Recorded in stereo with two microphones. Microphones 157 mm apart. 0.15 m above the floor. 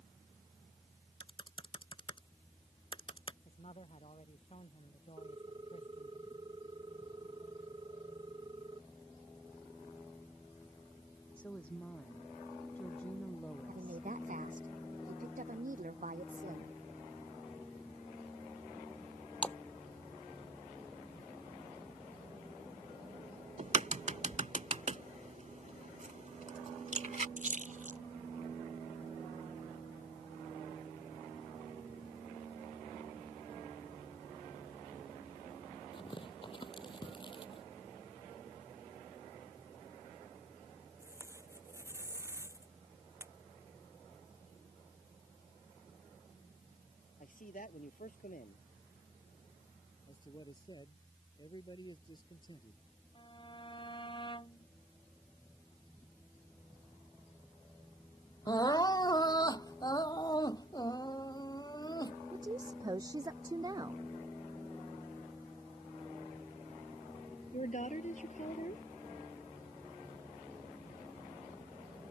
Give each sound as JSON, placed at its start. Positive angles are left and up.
{"t": 1.2, "sound": "typing on a keyboard", "side_deg": 35}
{"t": 3.5, "sound": "a man speaking", "side_deg": 40}
{"t": 5.2, "sound": "a ringtone", "side_deg": -30}
{"t": 11.4, "sound": "a woman speaking", "side_deg": 10}
{"t": 13.7, "sound": "a woman speaking", "side_deg": -55}
{"t": 19.4, "sound": "a splash", "side_deg": 10}
{"t": 23.6, "sound": "a crack", "side_deg": -45}
{"t": 27.4, "sound": "a splash", "side_deg": -55}
{"t": 35.9, "sound": "tearing paper", "side_deg": 30}
{"t": 41.0, "sound": "tape being pulled", "side_deg": -15}
{"t": 47.2, "sound": "a man speaking", "side_deg": 60}
{"t": 50.1, "sound": "a man speaking", "side_deg": 30}
{"t": 53.1, "sound": "a violin", "side_deg": 30}
{"t": 58.5, "sound": "crying", "side_deg": 25}
{"t": 62.3, "sound": "a woman speaking", "side_deg": -25}
{"t": 67.5, "sound": "a woman speaking", "side_deg": 50}